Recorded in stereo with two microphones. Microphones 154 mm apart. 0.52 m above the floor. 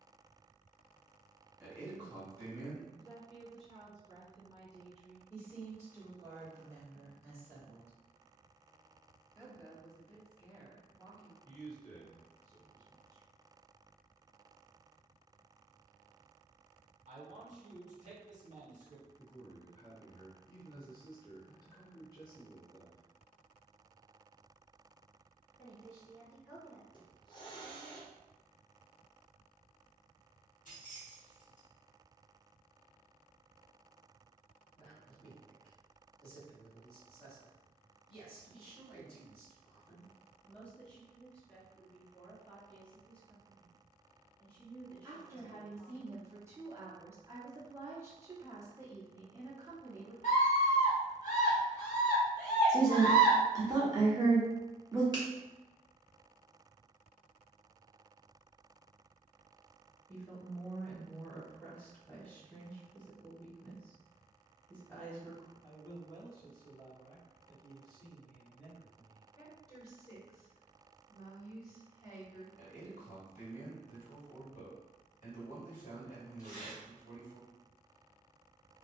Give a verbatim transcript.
At eight o'clock dinner? Could I feel the child's breath in my daydream? He seemed to regard the member as settled. Bebe was a bit scared, walking. He used to admit so as much. I want you to take this manuscript. The glory of having her, even as a sister, and to comfort Jessie like that. Honey fish D M D coconut. Now, let me think. As if they were the least suspect. Yes, to be sure I do, Mister Bond. The most that she could expect would be four or five days of his company. And she knew that she After wasn't having seen him for two hours, I was obliged to pass the evening in a company with... Susan, I thought I heard... Well... He felt more and more oppressed by a strange physical weakness. His eyes were... I will welch it so Laverack that you have seen me and met with me. Chapter six. Values Hager. At eight o'clock, they manned the twelve-oared boat, and the one they found Emily had left for twenty-four...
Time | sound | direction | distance
1.6 | a man speaking | 5° right (ahead or behind) | 1.4 m
3.0 | a woman speaking | 40° left (ahead or behind) | 1.5 m
5.3 | a woman speaking | 20° left (ahead or behind) | 1.2 m
9.3 | a woman speaking | 20° left (ahead or behind) | 0.7 m
11.4 | a man speaking | 25° left (ahead or behind) | 1.0 m
17.1 | a man speaking | 50° right (ahead or behind) | 1.0 m
19.2 | a man speaking | 25° left (ahead or behind) | 0.9 m
25.6 | a woman speaking | 5° right (ahead or behind) | 1.0 m
26.9 | a hiss | 30° left (ahead or behind) | 0.7 m
30.6 | keys jangling | 55° left (ahead or behind) | 1.1 m
34.8 | a man speaking | 35° left (ahead or behind) | 1.8 m
40.4 | a woman speaking | 10° left (ahead or behind) | 0.8 m
45.0 | a woman speaking | 20° right (ahead or behind) | 0.8 m
50.2 | a scream | 55° left (ahead or behind) | 1.5 m
52.7 | a woman speaking | 25° right (ahead or behind) | 0.8 m
55.1 | a finger snap | 25° right (ahead or behind) | 0.9 m
60.1 | a woman speaking | 15° left (ahead or behind) | 1.5 m
65.6 | a man speaking | 35° left (ahead or behind) | 1.8 m
69.4 | a woman speaking | 50° left (ahead or behind) | 1.9 m
72.6 | a man speaking | 60° left (ahead or behind) | 1.9 m
76.4 | tearing paper | 20° left (ahead or behind) | 1.3 m